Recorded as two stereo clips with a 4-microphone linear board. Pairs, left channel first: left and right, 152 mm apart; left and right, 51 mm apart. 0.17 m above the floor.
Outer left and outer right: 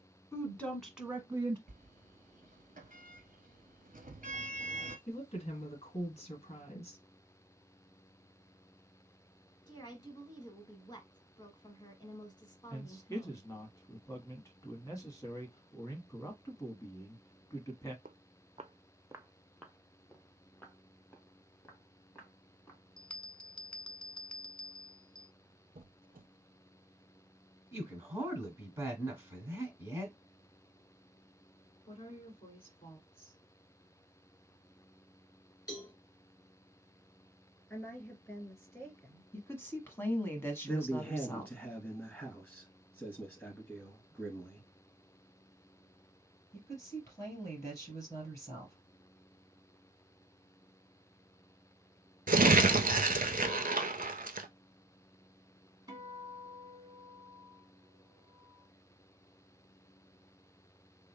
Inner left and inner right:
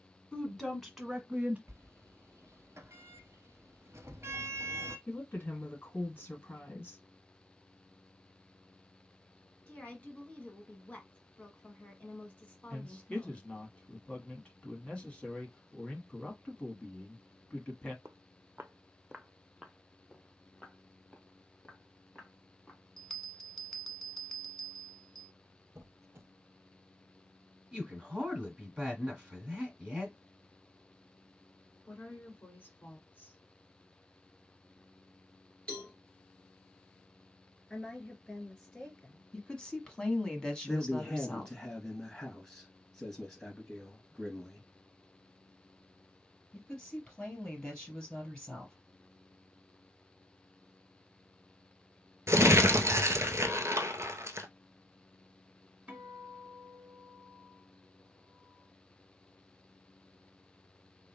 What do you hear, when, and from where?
0.3 s a woman speaking: 15° left (ahead or behind), 1.4 m; by 1.6 s 30° right (ahead or behind), 1.1 m
1.7 s a sliding door: 65° right (ahead or behind), 0.9 m
5.1 s a woman speaking: 45° left (ahead or behind), 1.8 m
9.7 s a woman speaking: 30° left (ahead or behind), 1.4 m
12.7 s a man speaking: 20° left (ahead or behind), 1.1 m
18.1 s footsteps: 75° right (ahead or behind), 0.5 m; by 22.8 s 20° left (ahead or behind), 2.5 m
23.0 s a bell: 5° left (ahead or behind), 0.7 m
25.8 s a squeak: 70° right (ahead or behind), 0.8 m
27.7 s a man speaking: 15° right (ahead or behind), 1.9 m
31.9 s a woman speaking: 40° left (ahead or behind), 1.8 m
35.7 s a cowbell: 25° left (ahead or behind), 2.5 m
37.7 s a woman speaking: 15° left (ahead or behind), 3 m
39.3 s a woman speaking: 15° left (ahead or behind), 1.0 m
40.6 s a man speaking: 10° left (ahead or behind), 2.5 m
46.5 s a woman speaking: 20° left (ahead or behind), 3 m
52.3 s crumpling: 65° right (ahead or behind), 0.7 m
55.9 s a guitar: 25° right (ahead or behind), 1.7 m